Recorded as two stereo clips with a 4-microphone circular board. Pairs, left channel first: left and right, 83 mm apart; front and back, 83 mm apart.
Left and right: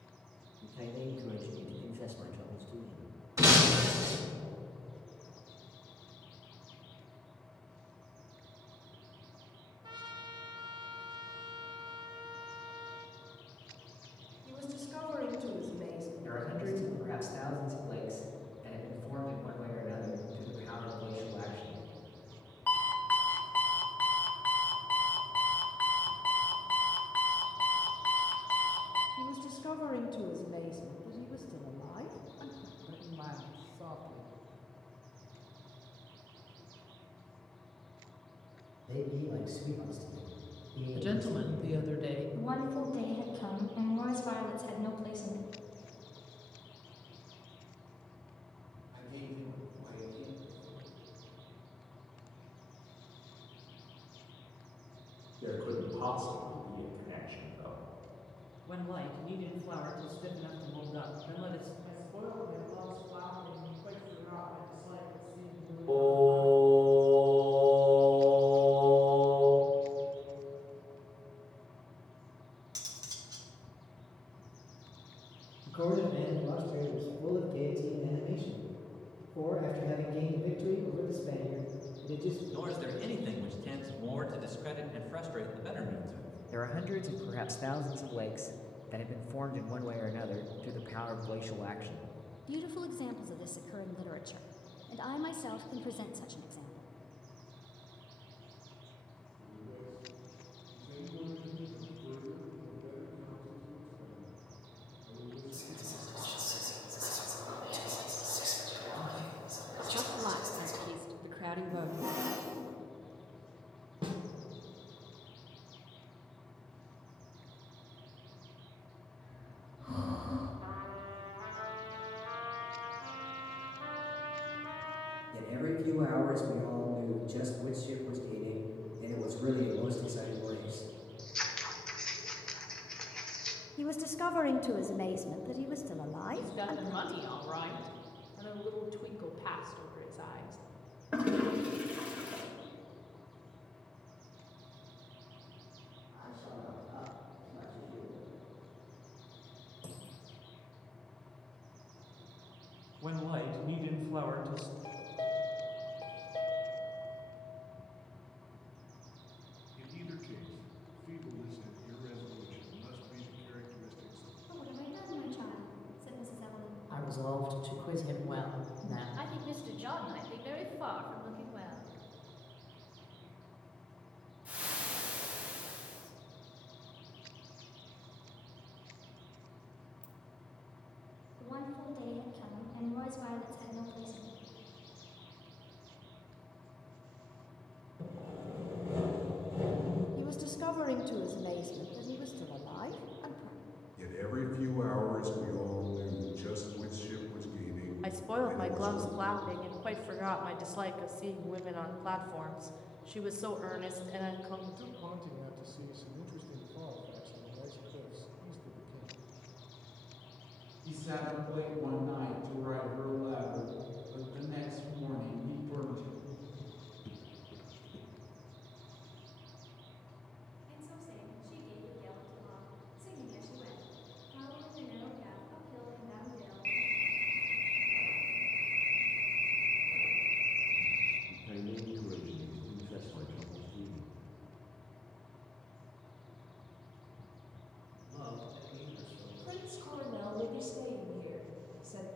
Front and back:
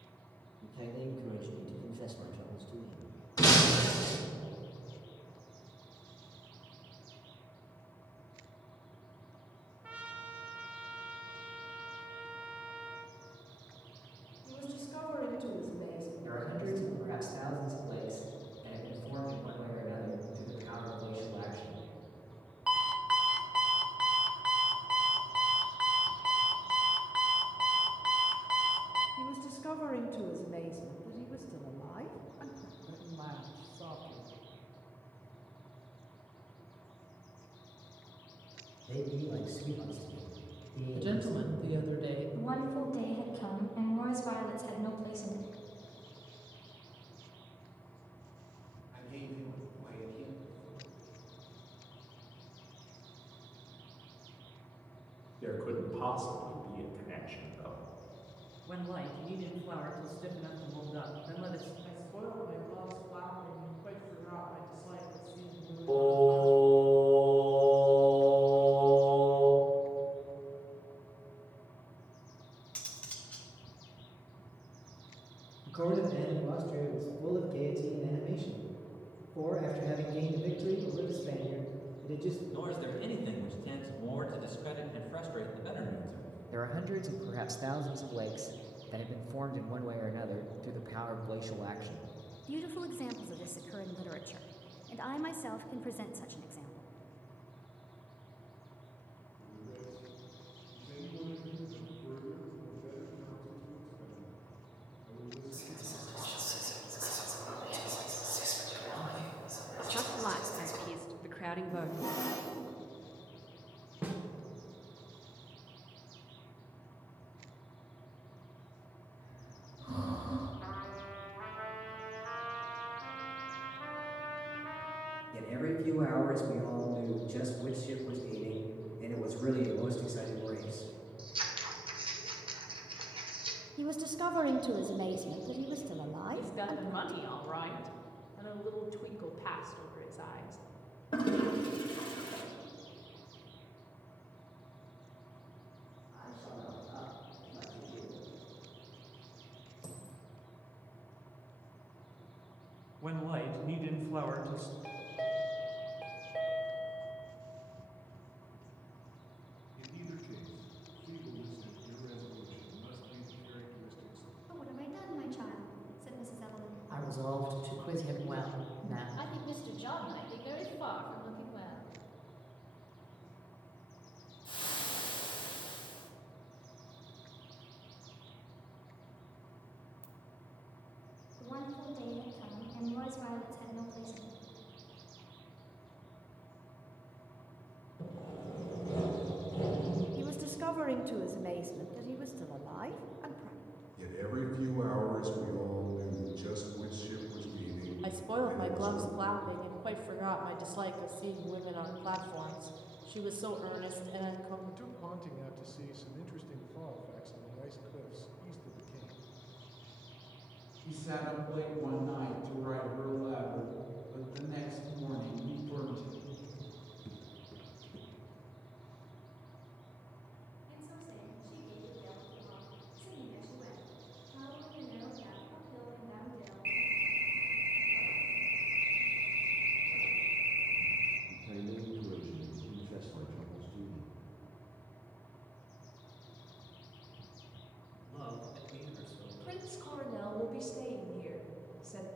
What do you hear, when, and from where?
0.6 s a man speaking: 150° right, 1.4 m
3.4 s breaking glass: 40° right, 1.7 m
9.8 s a trumpet: 105° right, 0.7 m
14.4 s a woman speaking: straight ahead, 1.8 m
16.2 s a man speaking: 155° left, 3 m
22.7 s an alarm clock: 120° left, 0.6 m
29.2 s a woman speaking: 65° left, 0.6 m
32.9 s a man speaking: 140° right, 1.0 m
38.9 s a man speaking: 60° right, 2.5 m
41.0 s a woman speaking: straight behind, 1.2 m
42.4 s a woman speaking: 55° left, 1.4 m
48.9 s a man speaking: 110° right, 3.5 m
55.4 s a man speaking: 90° right, 3 m
58.7 s a man speaking: 110° left, 1.3 m
61.8 s a woman speaking: 85° right, 1.3 m
65.9 s singing: 125° right, 2.5 m
72.8 s cutlery clinking: 70° right, 1.0 m
75.7 s a man speaking: 120° left, 1.5 m
82.5 s a man speaking: straight ahead, 1.3 m
86.5 s a man speaking: 145° left, 0.6 m
92.5 s a woman speaking: 65° left, 0.5 m
99.4 s a man speaking: 90° right, 1.7 m
105.5 s whispering: 120° right, 2.5 m
109.9 s a woman speaking: 80° right, 0.6 m
111.7 s a zipper: 45° right, 1.0 m
114.0 s a snare drum: 110° right, 1.0 m
119.2 s breathing: 170° right, 3 m
120.6 s a trumpet: 85° right, 1.2 m
125.3 s a man speaking: 80° right, 2.5 m
131.2 s scissors: 170° left, 0.8 m
133.8 s a woman speaking: 150° left, 0.6 m
136.3 s a woman speaking: 50° left, 0.9 m
141.1 s a toilet flushing: 15° right, 1.3 m
146.1 s a man speaking: 115° right, 2.5 m
149.8 s a dropped coin: 35° left, 2.5 m
153.0 s a man speaking: 120° right, 1.1 m
154.8 s a chime: 90° left, 0.7 m
159.8 s a man speaking: 175° right, 1.4 m
164.5 s a woman speaking: 90° left, 1.7 m
166.9 s a woman speaking: 115° left, 1.6 m
169.2 s a woman speaking: 20° right, 1.0 m
174.4 s frying: 15° right, 1.0 m
180.0 s a ringtone: 145° left, 0.8 m
181.4 s a woman speaking: 55° left, 1.7 m
188.0 s sawing: 40° right, 1.9 m
190.2 s a woman speaking: 115° left, 0.7 m
194.0 s a man speaking: 150° left, 1.4 m
198.0 s a woman speaking: 170° right, 0.7 m
204.7 s a man speaking: 80° right, 0.9 m
210.8 s a woman speaking: 135° right, 3.5 m
216.6 s footsteps: 30° left, 1.4 m; by 218.5 s 175° right, 1.8 m
220.7 s a woman speaking: straight behind, 3 m
226.7 s an alarm: 145° left, 0.9 m
231.3 s a man speaking: 160° left, 0.7 m
238.1 s a man speaking: 85° right, 2.5 m
239.4 s a woman speaking: 85° right, 2 m